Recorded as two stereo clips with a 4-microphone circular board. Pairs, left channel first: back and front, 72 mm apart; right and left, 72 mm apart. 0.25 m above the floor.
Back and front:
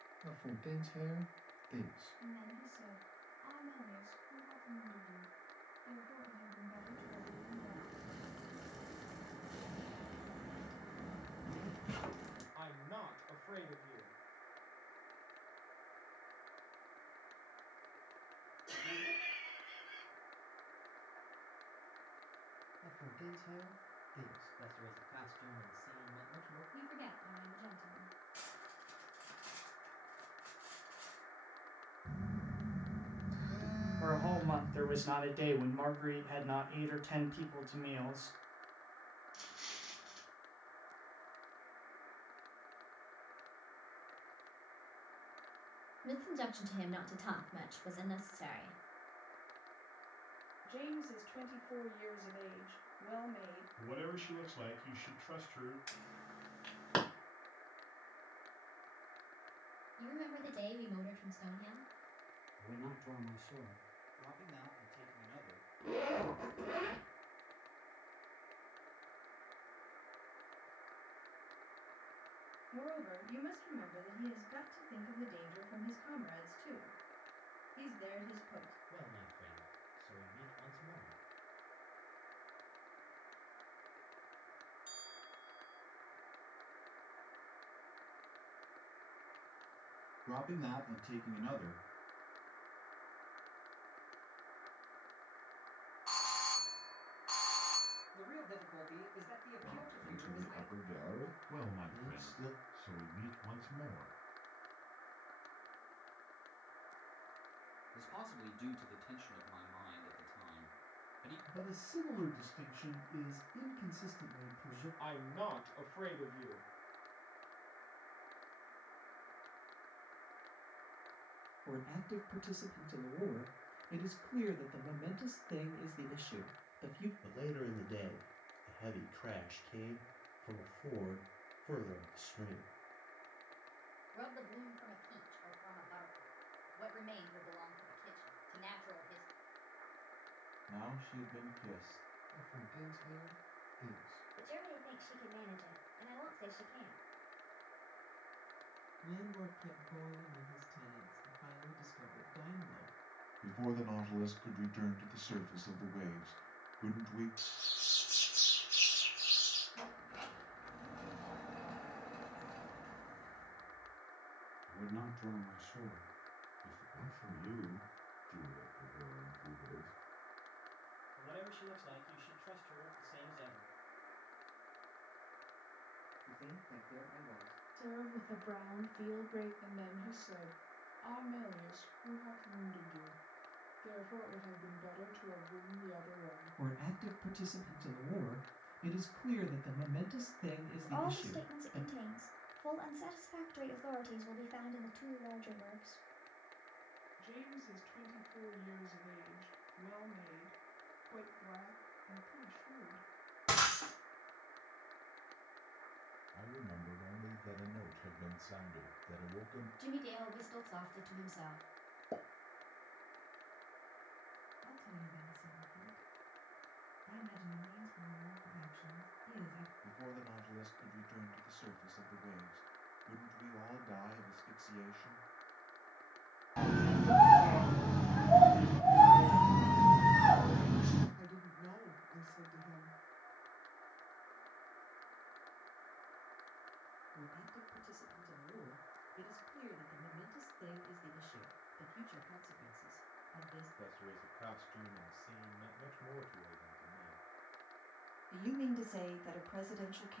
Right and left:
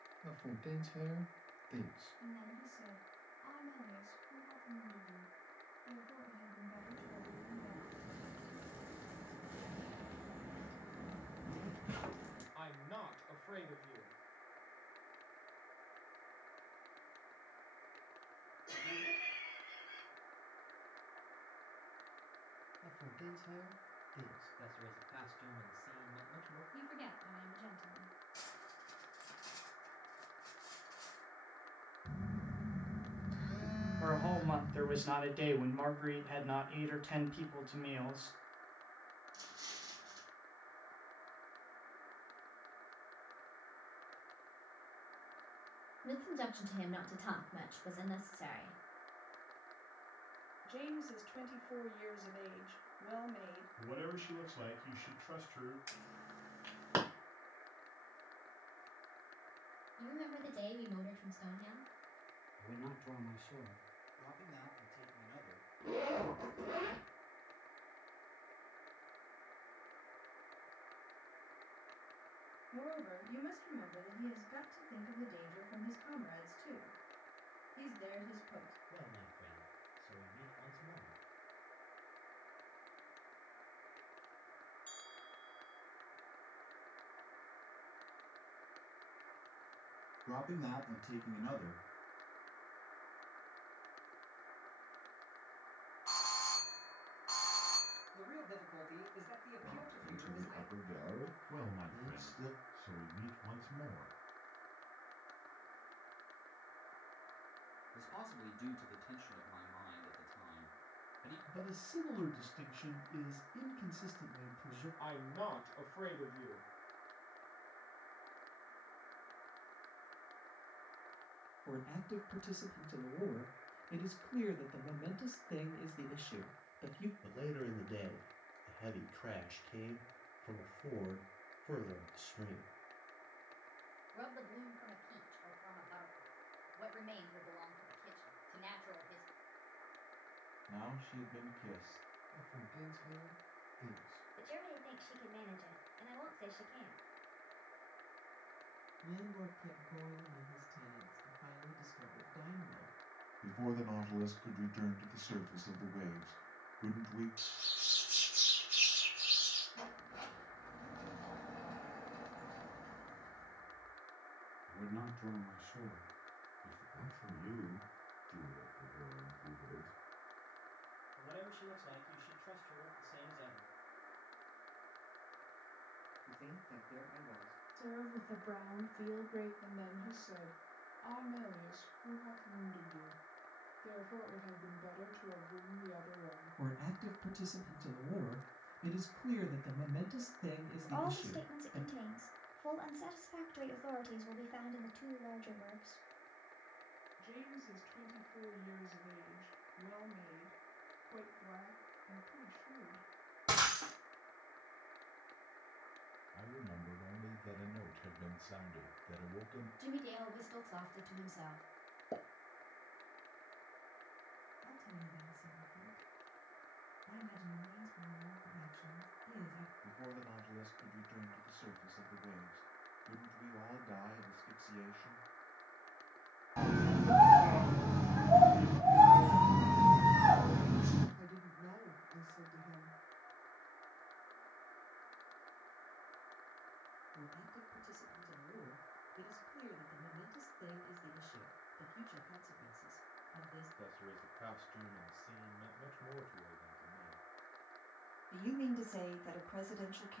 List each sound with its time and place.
0.2 s a man speaking: 35° left, 0.9 m
2.2 s a woman speaking: 55° right, 2.5 m
6.8 s a zipper: 80° left, 1.1 m
12.6 s a woman speaking: 5° left, 1.2 m
18.7 s laughter: 90° right, 3 m
22.8 s a man speaking: 150° left, 1.7 m
24.6 s a man speaking: 20° left, 1.8 m
26.7 s a woman speaking: straight ahead, 1.1 m
28.3 s cutlery clinking: 65° right, 1.7 m
32.0 s a phone buzzing: 15° right, 1.1 m
34.0 s a man speaking: 25° left, 1.2 m
39.3 s an explosion: 85° left, 0.8 m
46.0 s a woman speaking: 105° right, 1.1 m
50.6 s a woman speaking: 175° right, 1.4 m
53.8 s a man speaking: 85° left, 2.5 m
55.9 s an alarm: 110° left, 1.9 m
60.0 s a woman speaking: 40° right, 1.9 m
62.6 s a man speaking: 30° right, 1.3 m
64.2 s a man speaking: 75° right, 2.5 m
65.8 s a zipper: 80° left, 2 m
72.7 s a woman speaking: 55° right, 2.5 m
78.9 s a man speaking: 90° right, 3 m
84.9 s a bell: 50° right, 1.0 m
90.3 s a man speaking: 65° right, 2 m
96.1 s a doorbell: 95° right, 2 m
98.1 s a man speaking: 125° left, 2 m
99.6 s a man speaking: 120° left, 2.5 m
101.5 s a man speaking: 80° left, 2.5 m
107.9 s a man speaking: 85° right, 1.8 m
111.5 s a man speaking: 165° right, 1.4 m
115.0 s a woman speaking: 95° right, 1.8 m
121.7 s a man speaking: 35° right, 1.1 m
127.2 s a man speaking: 140° right, 1.1 m
134.1 s a woman speaking: 130° left, 1.4 m
140.7 s a man speaking: 45° left, 1.6 m
142.3 s a man speaking: 115° left, 1.3 m
144.4 s a woman speaking: 25° left, 1.3 m
149.0 s a woman speaking: 105° left, 2 m
153.4 s a man speaking: 100° left, 1.4 m
157.4 s a bird: 135° left, 1.2 m
159.8 s a sliding door: 90° right, 2.5 m
164.7 s a man speaking: 90° left, 1.4 m
166.9 s a man speaking: 65° left, 1.5 m
171.2 s a man speaking: 95° right, 1.4 m
176.3 s a man speaking: 5° left, 1.1 m
177.8 s a woman speaking: 60° left, 1.6 m
179.6 s a woman speaking: 80° right, 2.5 m
186.6 s a man speaking: 75° left, 1.9 m
190.8 s a woman speaking: 140° right, 0.9 m
197.2 s a woman speaking: 95° left, 2.5 m
203.5 s breaking glass: 80° left, 1.9 m
206.3 s a man speaking: 20° right, 1.5 m
209.8 s a woman speaking: 95° left, 2 m
212.1 s a pop: 45° right, 0.8 m
214.6 s a woman speaking: 60° right, 3 m
219.8 s a man speaking: 75° left, 0.9 m
226.6 s a scream: 110° left, 1.6 m
231.2 s a woman speaking: 90° left, 1.9 m
237.1 s a man speaking: 65° right, 3 m
243.8 s a man speaking: 125° left, 1.1 m
248.3 s a woman speaking: 55° right, 1.5 m